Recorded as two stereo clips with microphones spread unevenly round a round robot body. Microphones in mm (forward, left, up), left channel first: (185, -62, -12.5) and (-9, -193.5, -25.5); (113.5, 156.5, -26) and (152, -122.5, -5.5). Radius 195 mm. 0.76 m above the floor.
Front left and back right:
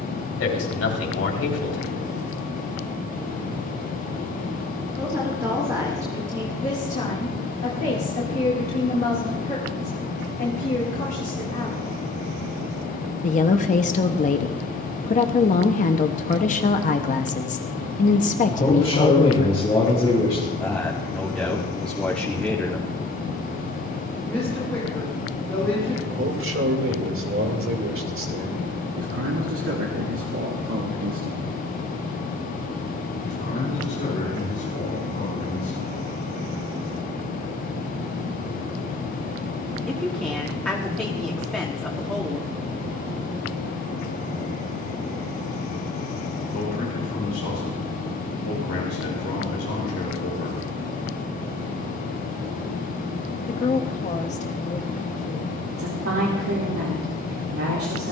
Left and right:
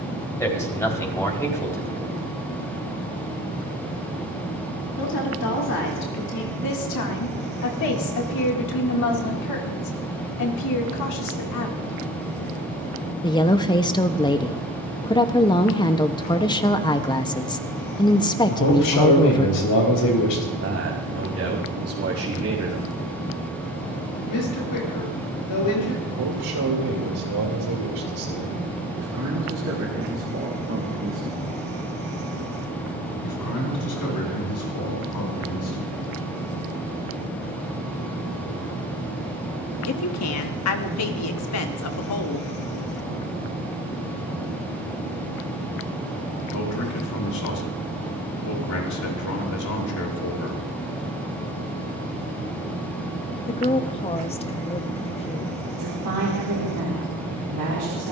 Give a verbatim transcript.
There is nothing more hateful to me. Built out of doll's eyes, we can take. This time, a face appeared between the muslin curtains and peered cautiously out. The yellow-faced old lady put up her long-handled tortoiseshell eyeglasses and inspected me sharply. As long as they wished. That, no doubt, was why she hated him. Mister Wicker, no interest. Both showed me as long as they wished to stay. Time was discovered in his fall home. Time was discovered in his fall home. If you can, I will pay the expense of the whole. Go drink it from the saucer. Old Gramps had drawn his armchair for her. The girl paused and looked at you. It's a fine cream.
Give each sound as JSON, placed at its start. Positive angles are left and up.
{"t": 0.4, "sound": "a man speaking", "azimuth_deg": 15, "distance_m": 4.0}
{"t": 4.9, "sound": "a woman speaking", "azimuth_deg": 135, "distance_m": 2.5}
{"t": 6.6, "sound": "a woman speaking", "azimuth_deg": 105, "distance_m": 2.0}
{"t": 13.2, "sound": "a woman speaking", "azimuth_deg": 50, "distance_m": 0.8}
{"t": 18.5, "sound": "a man speaking", "azimuth_deg": 115, "distance_m": 3.0}
{"t": 20.6, "sound": "a man speaking", "azimuth_deg": -50, "distance_m": 2.5}
{"t": 24.3, "sound": "a woman speaking", "azimuth_deg": 120, "distance_m": 5.0}
{"t": 26.0, "sound": "a man speaking", "azimuth_deg": -120, "distance_m": 2.5}
{"t": 29.0, "sound": "a man speaking", "azimuth_deg": -140, "distance_m": 1.4}
{"t": 33.2, "sound": "a man speaking", "azimuth_deg": 100, "distance_m": 6.0}
{"t": 39.9, "sound": "a woman speaking", "azimuth_deg": 125, "distance_m": 0.9}
{"t": 46.5, "sound": "a man speaking", "azimuth_deg": 85, "distance_m": 3.0}
{"t": 53.5, "sound": "a woman speaking", "azimuth_deg": 65, "distance_m": 0.6}
{"t": 55.7, "sound": "a woman speaking", "azimuth_deg": -130, "distance_m": 2.5}